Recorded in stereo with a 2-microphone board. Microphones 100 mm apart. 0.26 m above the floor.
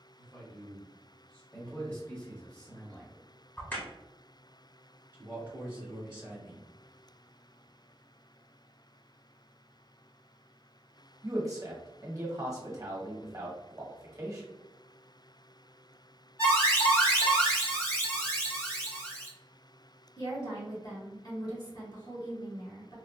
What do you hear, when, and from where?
0.2 s a man speaking: 20° left (ahead or behind), 1.5 m
1.5 s a man speaking: 15° left (ahead or behind), 1.5 m
3.6 s a crack: 20° left (ahead or behind), 1.1 m
5.1 s a man speaking: 20° right (ahead or behind), 1.0 m
11.2 s a man speaking: 35° right (ahead or behind), 1.1 m
16.4 s an alarm: 25° left (ahead or behind), 1.2 m
20.2 s a woman speaking: 45° left (ahead or behind), 1.8 m